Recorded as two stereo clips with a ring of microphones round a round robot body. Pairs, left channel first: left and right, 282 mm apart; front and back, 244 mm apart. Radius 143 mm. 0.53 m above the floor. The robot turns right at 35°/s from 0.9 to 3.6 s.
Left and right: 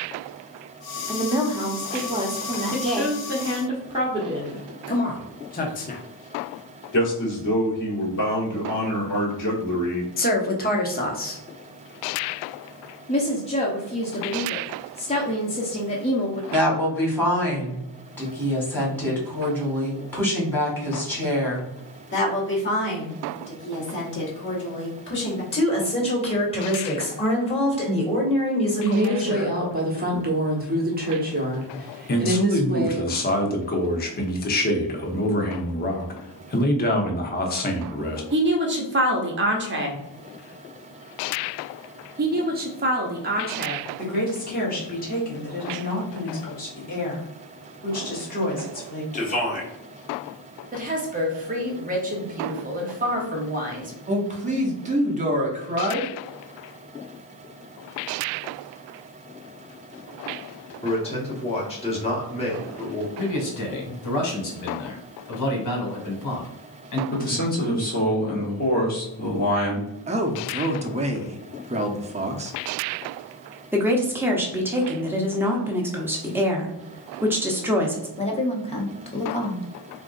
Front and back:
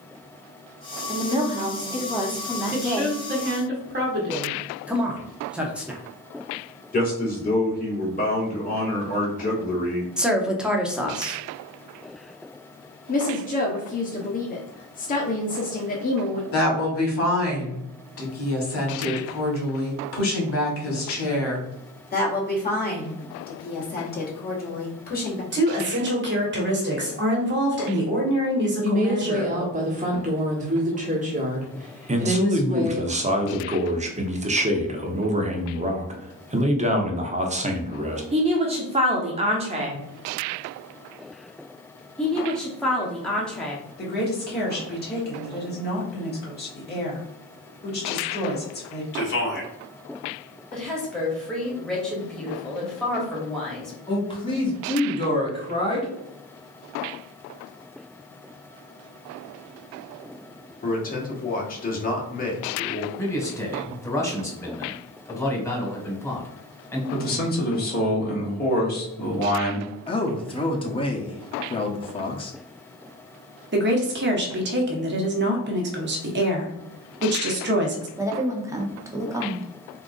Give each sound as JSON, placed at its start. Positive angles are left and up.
{"t": 1.1, "sound": "a woman speaking", "azimuth_deg": -155, "distance_m": 0.9}
{"t": 2.7, "sound": "a woman speaking", "azimuth_deg": 170, "distance_m": 1.2}
{"t": 4.9, "sound": "a man speaking", "azimuth_deg": 100, "distance_m": 0.7}
{"t": 6.9, "sound": "a man speaking", "azimuth_deg": 50, "distance_m": 2.5}
{"t": 10.2, "sound": "a woman speaking", "azimuth_deg": 95, "distance_m": 0.9}
{"t": 13.1, "sound": "a woman speaking", "azimuth_deg": 35, "distance_m": 0.8}
{"t": 16.5, "sound": "a woman speaking", "azimuth_deg": 5, "distance_m": 2.0}
{"t": 22.1, "sound": "a woman speaking", "azimuth_deg": 45, "distance_m": 2.0}
{"t": 25.5, "sound": "a woman speaking", "azimuth_deg": 155, "distance_m": 1.8}
{"t": 28.8, "sound": "a woman speaking", "azimuth_deg": -135, "distance_m": 1.2}
{"t": 32.1, "sound": "a man speaking", "azimuth_deg": 130, "distance_m": 0.9}
{"t": 38.3, "sound": "a woman speaking", "azimuth_deg": -120, "distance_m": 1.0}
{"t": 42.2, "sound": "a woman speaking", "azimuth_deg": -85, "distance_m": 0.7}
{"t": 44.0, "sound": "a woman speaking", "azimuth_deg": 40, "distance_m": 2.0}
{"t": 49.1, "sound": "a man speaking", "azimuth_deg": 30, "distance_m": 1.9}
{"t": 50.7, "sound": "a woman speaking", "azimuth_deg": -85, "distance_m": 1.3}
{"t": 54.1, "sound": "a man speaking", "azimuth_deg": -50, "distance_m": 1.5}
{"t": 60.8, "sound": "a man speaking", "azimuth_deg": 30, "distance_m": 1.5}
{"t": 63.2, "sound": "a man speaking", "azimuth_deg": 80, "distance_m": 1.8}
{"t": 67.1, "sound": "a man speaking", "azimuth_deg": 40, "distance_m": 2.0}
{"t": 70.1, "sound": "a man speaking", "azimuth_deg": -50, "distance_m": 0.7}
{"t": 73.7, "sound": "a woman speaking", "azimuth_deg": -170, "distance_m": 1.0}
{"t": 78.2, "sound": "a woman speaking", "azimuth_deg": 120, "distance_m": 1.0}